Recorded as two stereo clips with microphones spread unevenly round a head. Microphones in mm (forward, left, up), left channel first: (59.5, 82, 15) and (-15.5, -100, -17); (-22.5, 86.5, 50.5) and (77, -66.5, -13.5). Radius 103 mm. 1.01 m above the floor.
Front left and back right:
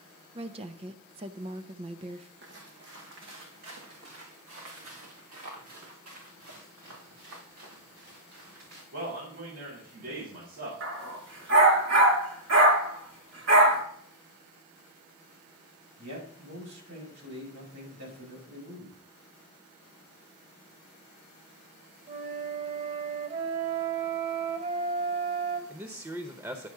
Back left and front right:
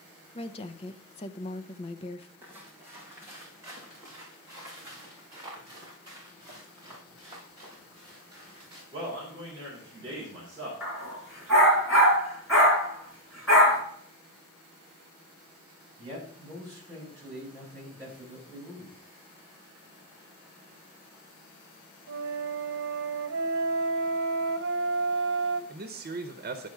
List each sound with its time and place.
0.3 s a woman speaking: 170° right, 0.6 m
2.4 s footsteps: 150° right, 1.8 m; by 8.8 s 135° right, 5.5 m
8.9 s a man speaking: 125° right, 3.5 m
10.8 s a dog barking: 150° right, 4 m
16.0 s a man speaking: 125° right, 5 m
22.1 s a flute: 55° right, 1.0 m
25.7 s a man speaking: 40° right, 0.8 m